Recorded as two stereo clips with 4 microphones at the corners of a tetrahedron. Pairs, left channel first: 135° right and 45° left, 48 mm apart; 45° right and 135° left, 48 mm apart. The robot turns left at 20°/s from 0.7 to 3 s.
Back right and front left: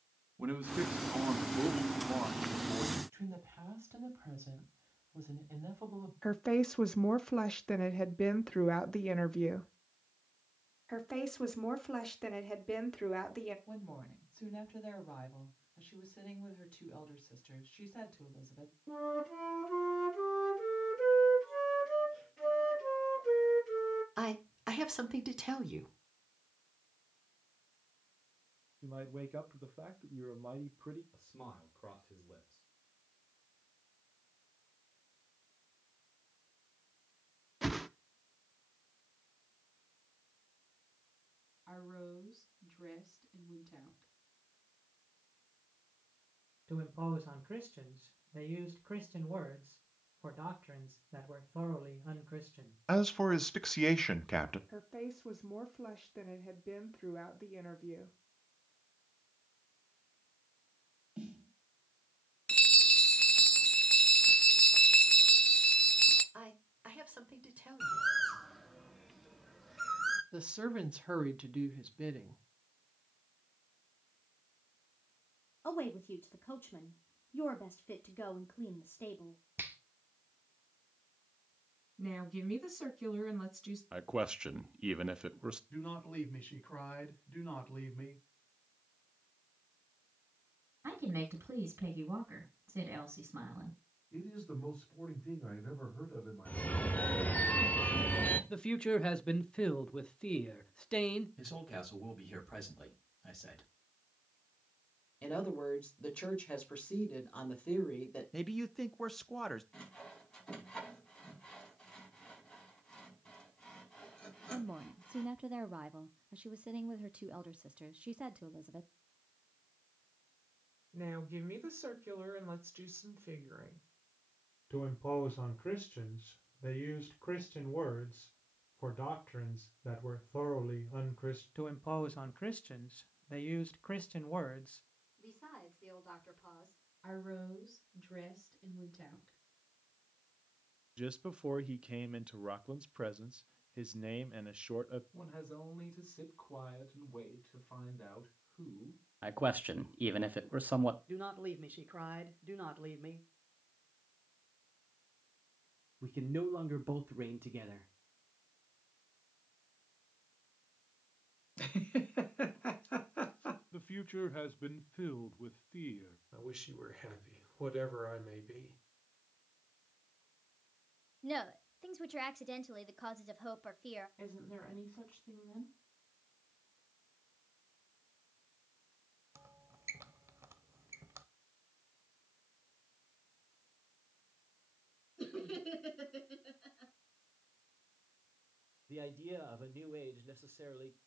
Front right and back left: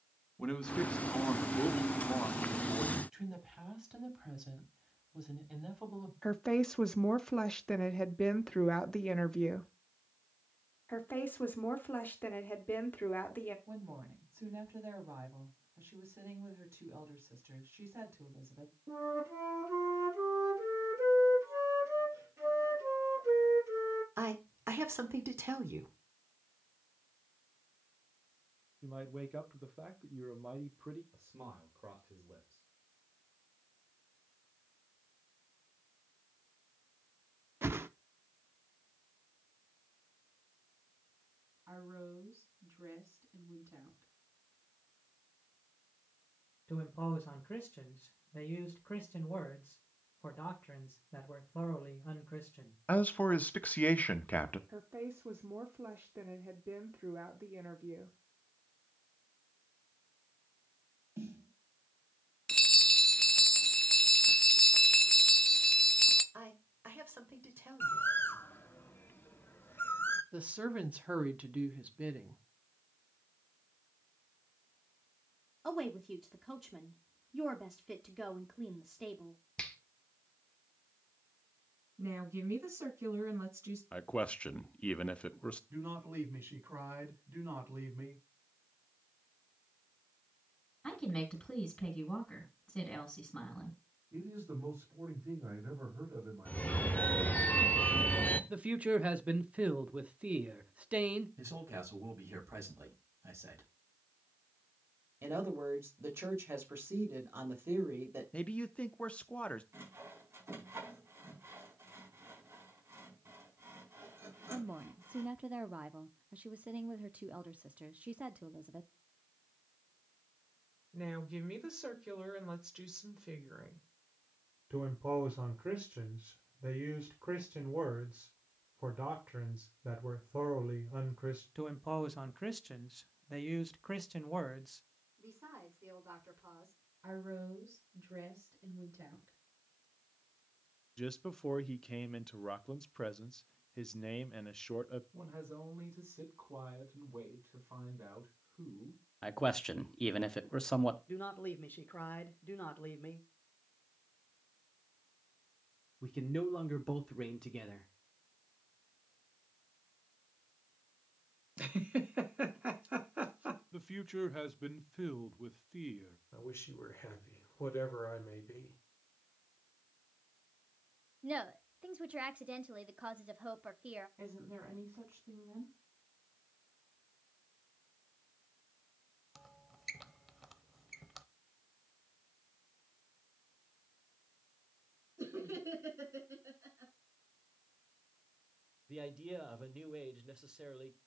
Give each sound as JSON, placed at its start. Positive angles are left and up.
{"t": 0.4, "sound": "a man speaking", "azimuth_deg": 20, "distance_m": 1.4}
{"t": 3.1, "sound": "a woman speaking", "azimuth_deg": 60, "distance_m": 3.0}
{"t": 6.2, "sound": "a woman speaking", "azimuth_deg": -90, "distance_m": 0.5}
{"t": 10.9, "sound": "a woman speaking", "azimuth_deg": -60, "distance_m": 1.4}
{"t": 13.7, "sound": "a woman speaking", "azimuth_deg": 160, "distance_m": 4.0}
{"t": 18.9, "sound": "a flute", "azimuth_deg": 140, "distance_m": 5.0}
{"t": 24.2, "sound": "a woman speaking", "azimuth_deg": 120, "distance_m": 1.2}
{"t": 28.8, "sound": "a man speaking", "azimuth_deg": 70, "distance_m": 1.0}
{"t": 31.1, "sound": "a man speaking", "azimuth_deg": 155, "distance_m": 2.0}
{"t": 37.6, "sound": "a whoosh", "azimuth_deg": 130, "distance_m": 0.5}
{"t": 41.7, "sound": "a woman speaking", "azimuth_deg": 135, "distance_m": 6.5}
{"t": 46.7, "sound": "a man speaking", "azimuth_deg": 5, "distance_m": 2.0}
{"t": 52.9, "sound": "a man speaking", "azimuth_deg": -60, "distance_m": 0.7}
{"t": 54.7, "sound": "a woman speaking", "azimuth_deg": 135, "distance_m": 1.0}
{"t": 61.2, "sound": "a snare drum", "azimuth_deg": 115, "distance_m": 3.0}
{"t": 62.5, "sound": "a bell", "azimuth_deg": -100, "distance_m": 0.6}
{"t": 66.3, "sound": "a woman speaking", "azimuth_deg": 100, "distance_m": 2.5}
{"t": 67.8, "sound": "a bird", "azimuth_deg": -45, "distance_m": 0.6}
{"t": 70.3, "sound": "a woman speaking", "azimuth_deg": 95, "distance_m": 1.2}
{"t": 75.6, "sound": "a woman speaking", "azimuth_deg": -140, "distance_m": 1.1}
{"t": 79.6, "sound": "a finger snap", "azimuth_deg": 20, "distance_m": 1.6}
{"t": 82.0, "sound": "a woman speaking", "azimuth_deg": 135, "distance_m": 6.0}
{"t": 83.9, "sound": "a man speaking", "azimuth_deg": -10, "distance_m": 0.6}
{"t": 85.7, "sound": "a man speaking", "azimuth_deg": 165, "distance_m": 3.5}
{"t": 90.8, "sound": "a woman speaking", "azimuth_deg": 20, "distance_m": 3.5}
{"t": 94.1, "sound": "a man speaking", "azimuth_deg": 155, "distance_m": 4.0}
{"t": 96.5, "sound": "a phone ringing", "azimuth_deg": -90, "distance_m": 1.0}
{"t": 98.5, "sound": "a man speaking", "azimuth_deg": 170, "distance_m": 0.8}
{"t": 101.4, "sound": "a man speaking", "azimuth_deg": 145, "distance_m": 4.0}
{"t": 105.2, "sound": "a woman speaking", "azimuth_deg": 160, "distance_m": 2.5}
{"t": 108.3, "sound": "a man speaking", "azimuth_deg": -60, "distance_m": 0.6}
{"t": 109.7, "sound": "sawing", "azimuth_deg": 150, "distance_m": 5.0}
{"t": 114.5, "sound": "a woman speaking", "azimuth_deg": 95, "distance_m": 0.7}
{"t": 120.9, "sound": "a woman speaking", "azimuth_deg": 60, "distance_m": 2.5}
{"t": 124.7, "sound": "a man speaking", "azimuth_deg": 175, "distance_m": 2.5}
{"t": 131.6, "sound": "a man speaking", "azimuth_deg": -130, "distance_m": 0.8}
{"t": 135.2, "sound": "a woman speaking", "azimuth_deg": 155, "distance_m": 6.0}
{"t": 137.0, "sound": "a woman speaking", "azimuth_deg": 135, "distance_m": 6.0}
{"t": 141.0, "sound": "a man speaking", "azimuth_deg": 15, "distance_m": 0.6}
{"t": 145.1, "sound": "a man speaking", "azimuth_deg": 160, "distance_m": 5.5}
{"t": 149.2, "sound": "a man speaking", "azimuth_deg": 25, "distance_m": 0.7}
{"t": 151.1, "sound": "a man speaking", "azimuth_deg": -5, "distance_m": 1.3}
{"t": 156.0, "sound": "a man speaking", "azimuth_deg": 25, "distance_m": 1.0}
{"t": 161.6, "sound": "a giggle", "azimuth_deg": 175, "distance_m": 1.3}
{"t": 163.7, "sound": "a man speaking", "azimuth_deg": -145, "distance_m": 0.7}
{"t": 166.3, "sound": "a man speaking", "azimuth_deg": -35, "distance_m": 2.0}
{"t": 171.2, "sound": "a woman speaking", "azimuth_deg": 140, "distance_m": 0.6}
{"t": 174.2, "sound": "a woman speaking", "azimuth_deg": 165, "distance_m": 6.0}
{"t": 179.3, "sound": "a squeak", "azimuth_deg": 45, "distance_m": 0.7}
{"t": 185.2, "sound": "laughter", "azimuth_deg": 145, "distance_m": 6.0}
{"t": 188.9, "sound": "a man speaking", "azimuth_deg": 65, "distance_m": 1.6}